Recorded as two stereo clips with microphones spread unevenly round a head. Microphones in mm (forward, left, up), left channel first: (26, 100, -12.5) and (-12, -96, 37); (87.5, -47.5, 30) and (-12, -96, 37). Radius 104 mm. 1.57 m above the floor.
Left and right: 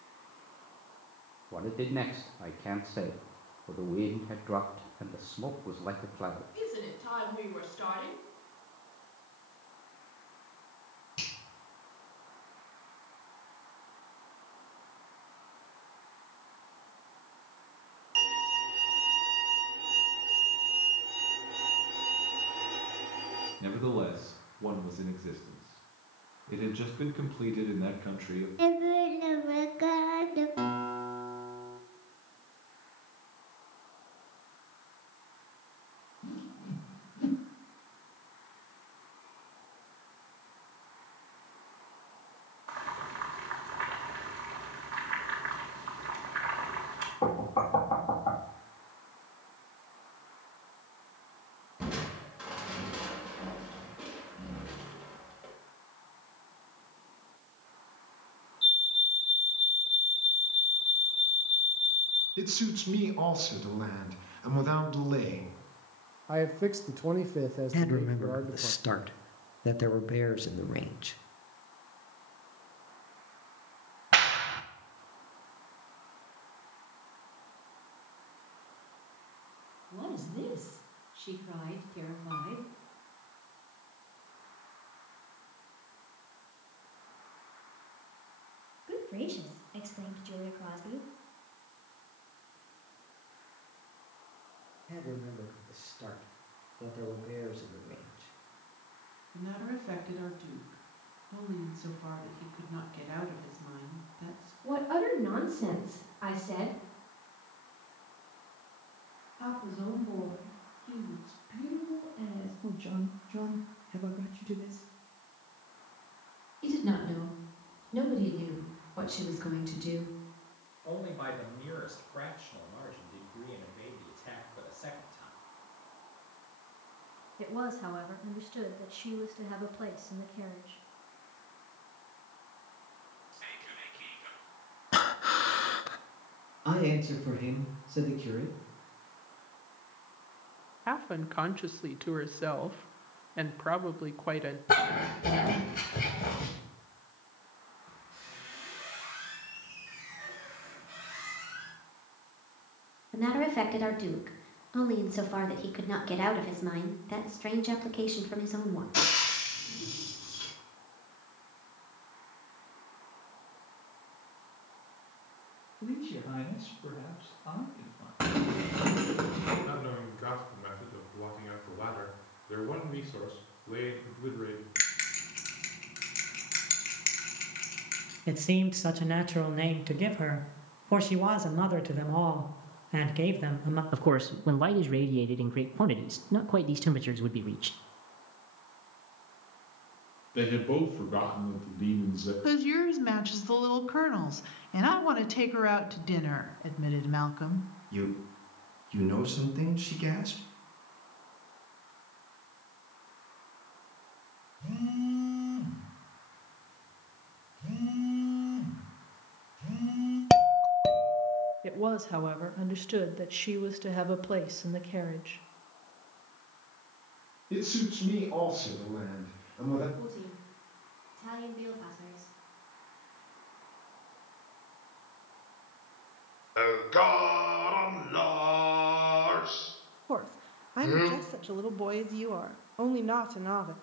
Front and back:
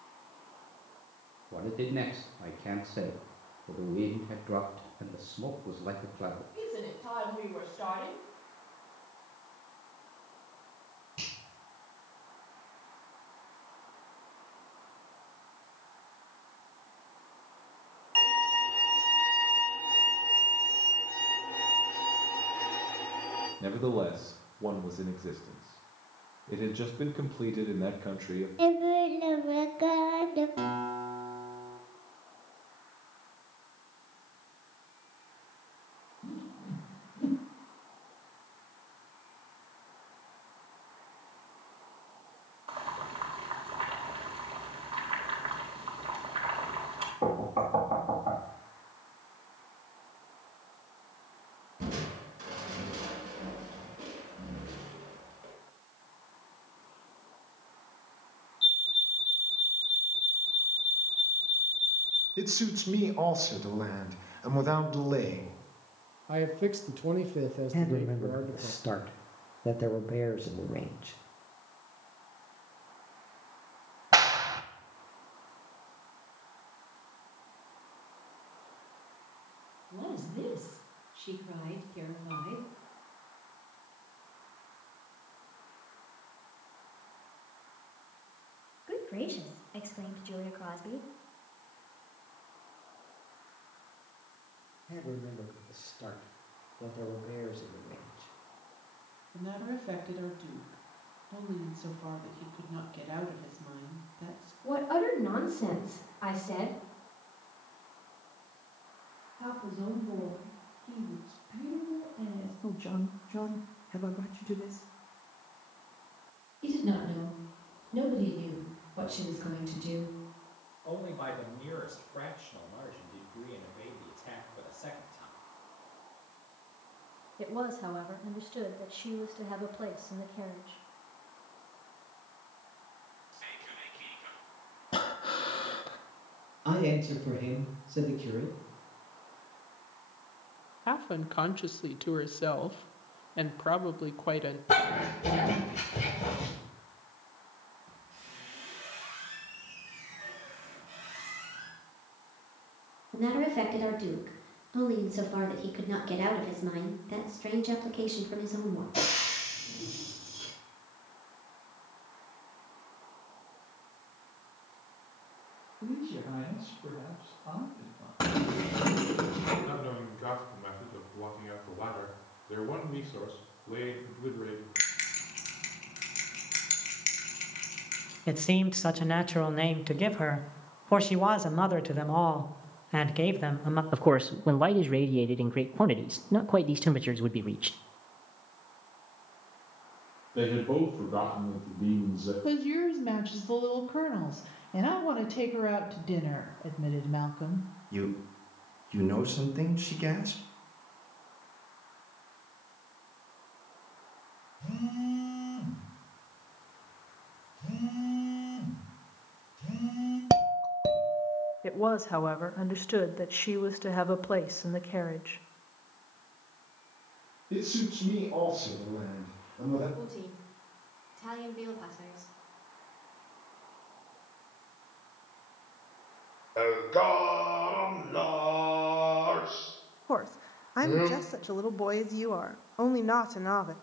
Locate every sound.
1.5 s a man speaking: 175° right, 1.0 m
6.5 s a woman speaking: 110° left, 4.5 m
11.2 s a finger snap: 150° left, 5.5 m
18.1 s a violin: 45° right, 4.5 m
23.6 s a man speaking: 100° right, 1.2 m
28.6 s singing: 120° right, 0.9 m
30.6 s a guitar: 150° right, 1.5 m
36.2 s a whoosh: 80° left, 1.2 m
42.7 s boiling: 125° right, 3.5 m
47.2 s knocking: 145° left, 2.5 m
51.8 s crushing: 175° left, 2 m
58.6 s a fire alarm: 5° right, 3 m
62.4 s a man speaking: 90° right, 1.7 m
66.3 s a man speaking: straight behind, 0.6 m
67.7 s a man speaking: 105° left, 0.8 m
74.1 s a clap: 100° right, 0.9 m
79.9 s a woman speaking: 165° right, 3.5 m
82.3 s a piano: 5° left, 1.5 m
88.9 s a woman speaking: 45° right, 2.5 m
94.9 s a man speaking: 20° right, 5.5 m
99.3 s a woman speaking: 115° right, 2 m
104.6 s a woman speaking: 25° right, 4.5 m
109.4 s a woman speaking: 140° left, 4 m
112.6 s a man speaking: 40° right, 1.1 m
116.6 s a woman speaking: 170° left, 7 m
120.8 s a man speaking: 25° left, 4.5 m
127.4 s a woman speaking: 110° right, 1.5 m
133.3 s whispering: 155° right, 1.2 m
134.9 s breathing: 80° left, 0.5 m
136.7 s a man speaking: 155° right, 2.5 m
140.9 s a woman speaking: 15° right, 0.7 m
144.7 s a dog barking: 25° left, 3.5 m
147.9 s a squeak: straight behind, 6.5 m
153.1 s a woman speaking: 165° left, 2.5 m
158.9 s frying: 85° left, 3.5 m
165.8 s a man speaking: 140° left, 2 m
168.2 s a zipper: 25° right, 4 m
169.7 s a man speaking: 30° left, 4.5 m
174.8 s a bell: 30° left, 2 m
178.3 s a man speaking: 55° right, 1.0 m
183.9 s a man speaking: 75° right, 0.5 m
190.3 s a man speaking: 135° left, 2.0 m
192.4 s a woman speaking: 90° left, 0.8 m
197.9 s a man speaking: 85° right, 1.7 m
204.6 s a phone buzzing: 25° right, 4 m
210.3 s a doorbell: 155° left, 0.5 m
211.6 s a woman speaking: 45° right, 0.8 m
217.5 s a man speaking: 175° left, 2.5 m
219.9 s a woman speaking: 65° right, 3.5 m
226.6 s singing: 100° left, 2.0 m
230.1 s a woman speaking: 35° right, 0.6 m